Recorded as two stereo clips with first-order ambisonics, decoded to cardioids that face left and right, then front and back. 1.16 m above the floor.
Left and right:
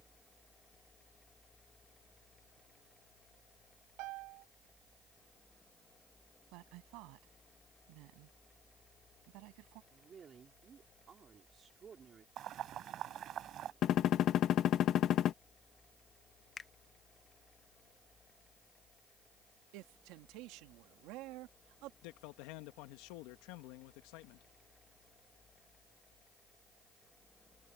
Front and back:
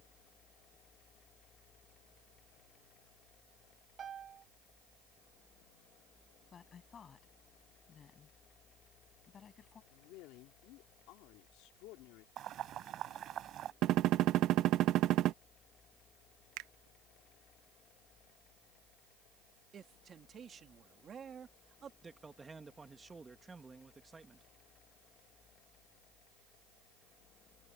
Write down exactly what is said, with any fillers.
But I thought, then, that I could form... Really, you are an extraordinary... If temptation were rare... Up Dick felt the hand upon his shoulder trembling with excitement.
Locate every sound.
4.0 s a piano: 115° right
6.5 s a woman speaking: 65° right
9.9 s a woman speaking: 25° right
12.4 s boiling: 135° right
13.8 s a gunshot: 140° left
16.6 s a finger snap: 160° left
19.7 s a man speaking: 115° right
22.0 s a man speaking: 100° left